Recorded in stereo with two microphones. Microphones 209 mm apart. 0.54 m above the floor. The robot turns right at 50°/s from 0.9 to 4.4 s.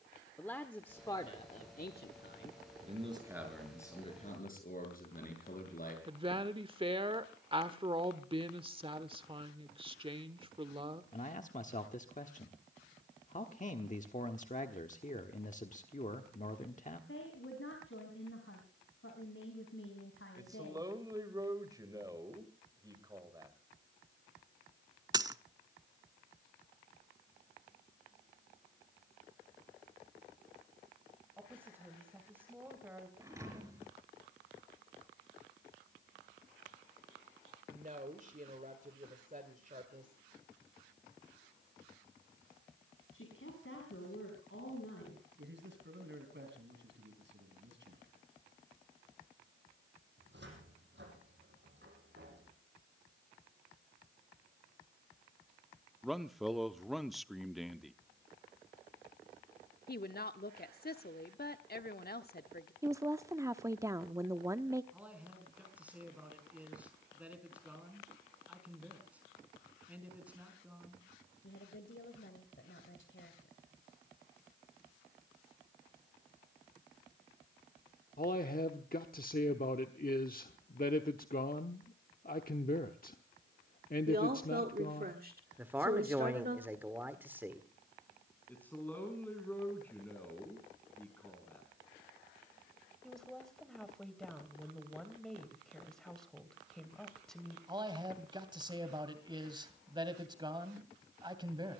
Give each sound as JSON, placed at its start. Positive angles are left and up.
{"t": 0.4, "sound": "a man speaking", "azimuth_deg": 10, "distance_m": 1.2}
{"t": 2.8, "sound": "a man speaking", "azimuth_deg": -35, "distance_m": 7.0}
{"t": 6.1, "sound": "a woman speaking", "side_deg": -25, "distance_m": 1.2}
{"t": 11.1, "sound": "a man speaking", "side_deg": 35, "distance_m": 1.2}
{"t": 17.1, "sound": "a woman speaking", "side_deg": 80, "distance_m": 4.5}
{"t": 20.4, "sound": "a man speaking", "side_deg": -15, "distance_m": 3.0}
{"t": 25.1, "sound": "a dropped coin", "side_deg": -20, "distance_m": 0.5}
{"t": 31.4, "sound": "a woman speaking", "side_deg": -10, "distance_m": 3.0}
{"t": 33.2, "sound": "a thud", "side_deg": -15, "distance_m": 4.5}
{"t": 37.7, "sound": "a woman speaking", "side_deg": -40, "distance_m": 2.0}
{"t": 43.1, "sound": "a woman speaking", "side_deg": 75, "distance_m": 6.0}
{"t": 45.4, "sound": "a man speaking", "side_deg": -60, "distance_m": 4.5}
{"t": 50.2, "sound": "a cupboard door", "side_deg": -60, "distance_m": 6.5}
{"t": 56.0, "sound": "a man speaking", "side_deg": 0, "distance_m": 0.7}
{"t": 59.9, "sound": "a woman speaking", "side_deg": 50, "distance_m": 1.0}
{"t": 62.8, "sound": "a woman speaking", "side_deg": -15, "distance_m": 0.6}
{"t": 64.9, "sound": "a man speaking", "side_deg": -5, "distance_m": 5.0}
{"t": 71.4, "sound": "a woman speaking", "side_deg": 60, "distance_m": 2.5}
{"t": 78.2, "sound": "a man speaking", "side_deg": 45, "distance_m": 1.0}
{"t": 84.1, "sound": "a woman speaking", "side_deg": -45, "distance_m": 1.6}
{"t": 85.6, "sound": "a man speaking", "side_deg": -10, "distance_m": 1.8}
{"t": 88.5, "sound": "a man speaking", "side_deg": 10, "distance_m": 4.5}
{"t": 93.0, "sound": "a woman speaking", "side_deg": 0, "distance_m": 2.5}
{"t": 97.7, "sound": "a man speaking", "side_deg": -20, "distance_m": 2.5}